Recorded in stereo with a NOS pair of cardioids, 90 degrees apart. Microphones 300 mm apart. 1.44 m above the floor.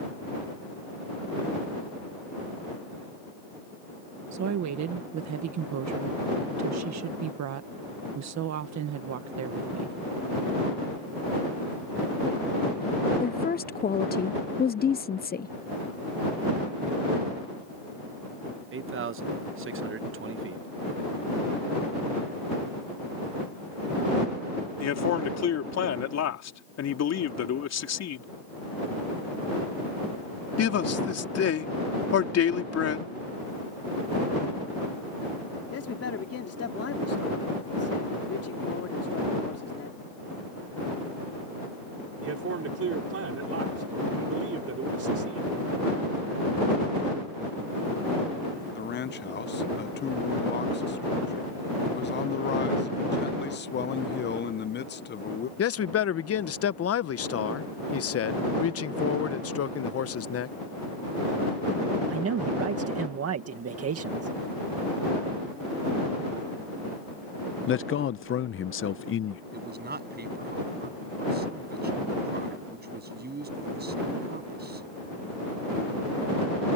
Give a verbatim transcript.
So I waited with heavy composure till she should be brought, who so often had walked there with me. Their first quality was decency. eight thousand six hundred twenty feet. He had formed a clear plan at last, and he believed that it would succeed. Give us this day our daily bread. Guess we better begin to step lively, sir. Reaching forward and striking the horse's neck. He had formed a clear plan at last, and he believed that it would succeed. The ranch house, a two-room box structure, was on the rise of a gently swelling hill in the midst of a... Guess we better begin to step lively, Star, he said, reaching forward and stroking the horse's neck. I know he writes to M. White in vacations. Let God throne himself in you. It was not paper. It was some vegetable oil which was used for the same purpose.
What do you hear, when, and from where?
4.3 s a woman speaking: 65° right
13.2 s a woman speaking: 30° left
18.7 s a man speaking: 45° right
24.8 s a man speaking: 60° left
30.6 s a man speaking: 55° left
35.7 s a man speaking: 55° left
42.2 s a man speaking: 50° right
48.8 s a man speaking: 40° left
55.6 s a man speaking: 50° left
62.1 s a man speaking: 55° right
67.7 s a man speaking: 45° left
69.5 s a man speaking: 30° right